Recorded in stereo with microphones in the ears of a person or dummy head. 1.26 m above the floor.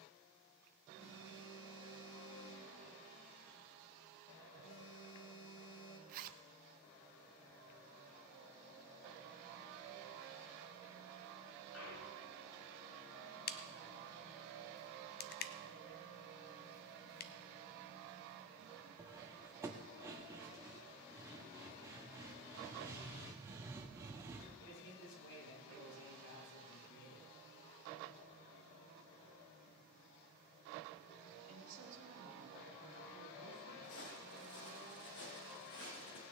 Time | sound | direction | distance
0.9 | a phone buzzing | 80° left | 2.5 m
6.1 | a zipper | 45° right (ahead or behind) | 0.6 m
11.7 | a clunk | 80° left | 4.5 m
13.5 | a crack | 50° left (ahead or behind) | 0.5 m
19.0 | cutlery clinking | 15° right (ahead or behind) | 1.2 m
24.6 | a man speaking | 60° left (ahead or behind) | 7.5 m
31.5 | a woman speaking | 45° right (ahead or behind) | 3 m
33.8 | footsteps | 65° left (ahead or behind) | 3 m